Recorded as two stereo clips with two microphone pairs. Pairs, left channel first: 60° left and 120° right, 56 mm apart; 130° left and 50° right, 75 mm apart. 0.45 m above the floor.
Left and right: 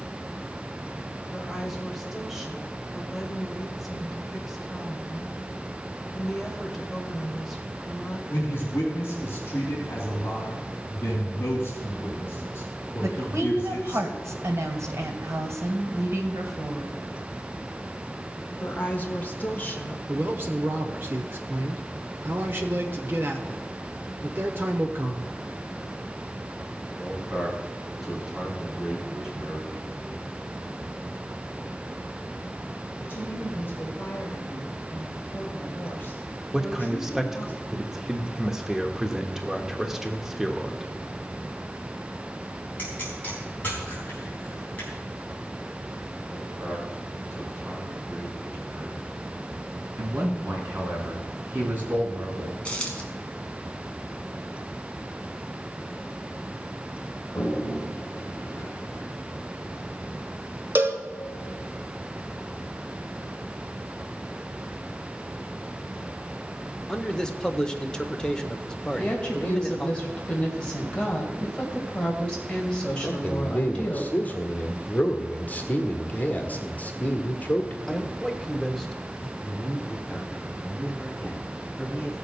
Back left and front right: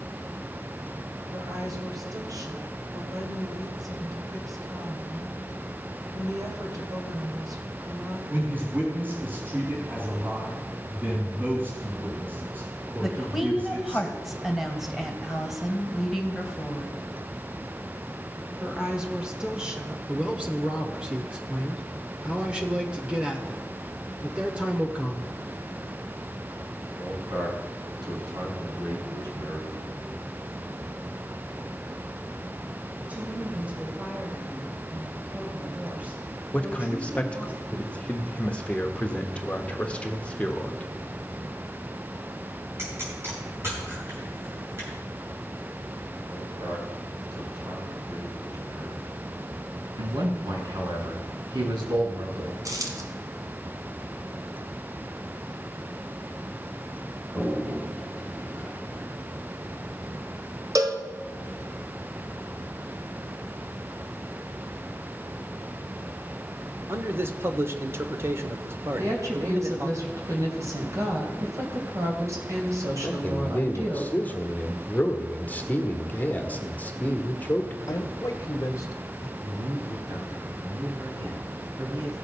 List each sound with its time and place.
1.3 s a woman speaking: 35° right, 2.5 m
8.3 s a man speaking: 15° left, 3.5 m
13.0 s a woman speaking: 135° right, 1.9 m
18.6 s a woman speaking: 20° left, 1.2 m
20.1 s a man speaking: 115° right, 1.0 m
27.0 s a man speaking: 40° right, 4.5 m
33.0 s a woman speaking: 20° left, 2 m
36.5 s a man speaking: 170° left, 1.1 m
42.8 s a pop: 5° left, 4 m
46.3 s a man speaking: 75° right, 6 m
50.0 s a man speaking: 65° right, 3.5 m
52.6 s a dropped coin: 10° right, 1.7 m
57.3 s a toilet flushing: 20° left, 3 m
60.8 s a cowbell: 75° right, 1.5 m
66.9 s a man speaking: 15° right, 1.0 m
69.0 s a woman speaking: 10° right, 2.5 m
73.0 s a man speaking: 85° left, 1.2 m
77.9 s a man speaking: 160° left, 1.3 m
79.4 s a man speaking: 45° right, 3.5 m